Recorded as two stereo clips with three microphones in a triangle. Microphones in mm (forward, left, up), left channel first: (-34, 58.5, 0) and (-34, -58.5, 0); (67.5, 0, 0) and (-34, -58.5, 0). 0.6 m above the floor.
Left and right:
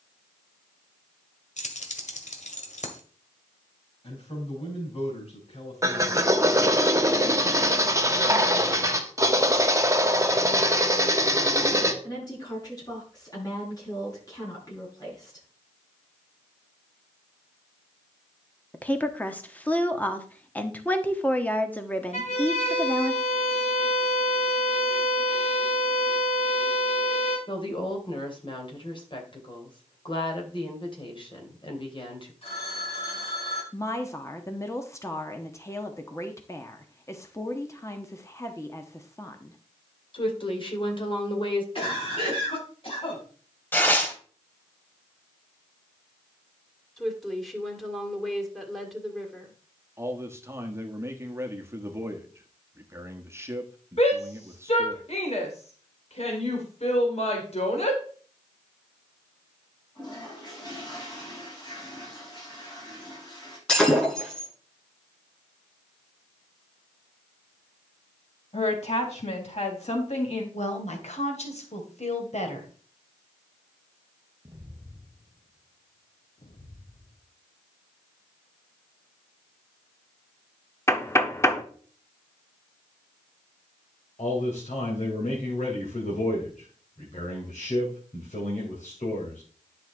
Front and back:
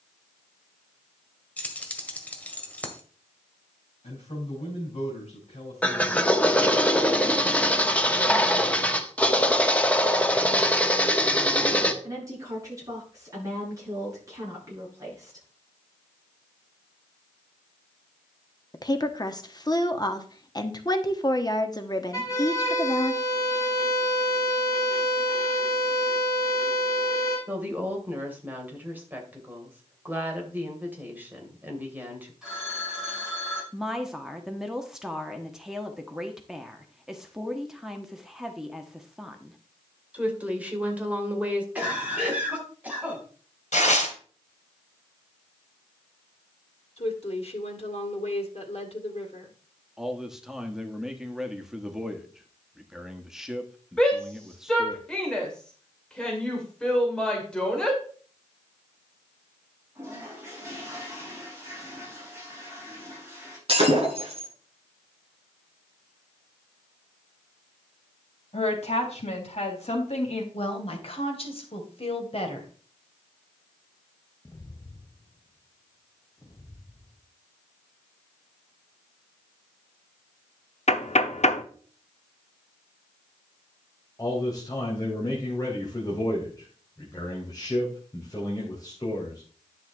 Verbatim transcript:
And from the women voters of California. An empty cartridge box a man killed cannot be replaced. The paper crust flew off, and twenty-four yards of ribbon, each with a valence. So the old nurse mounted her spectacles, glad of the invitation, and began to... Mizar, the middle star in the tail of the Great Bear, is forty times as heavy as the sun. Swiftly she went along the ways... Swiftly she went along the ways that led to the river. All this time they were making ready for the voyage, repairing the ship and filling it with stores. Mister Enos, can you fill my donut? Her attachment had something in... Well, my conscience will feel better. All this time they were making ready for the voyage, repairing the ship and filling it with stores.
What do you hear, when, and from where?
1.6 s keys jangling: 110° left, 1.6 m
4.0 s a man speaking: 55° left, 4 m
5.8 s a drill: 45° right, 1.0 m
12.0 s a woman speaking: 145° left, 8 m
18.7 s a woman speaking: 25° left, 1.1 m
22.1 s a violin: 90° left, 2.5 m
27.5 s a woman speaking: 135° left, 2.5 m
32.4 s a phone ringing: 125° left, 4.5 m
33.7 s a woman speaking: 130° left, 1.0 m
40.1 s a woman speaking: 135° left, 2.5 m
41.8 s a cough: 135° left, 4.5 m
43.7 s tearing paper: 20° left, 2 m
47.0 s a woman speaking: 5° left, 1.8 m
50.0 s a man speaking: 70° right, 1.3 m
54.0 s a shout: 115° left, 2.5 m
60.0 s a toilet flushing: 145° left, 4.5 m
63.7 s breaking glass: 170° left, 7.5 m
68.5 s a woman speaking: 60° left, 3.5 m
70.5 s a woman speaking: 65° left, 2.5 m
74.5 s footsteps: 35° right, 0.9 m; by 77.2 s 105° left, 3 m
80.9 s knocking: 25° left, 0.9 m
84.2 s a man speaking: 90° left, 3 m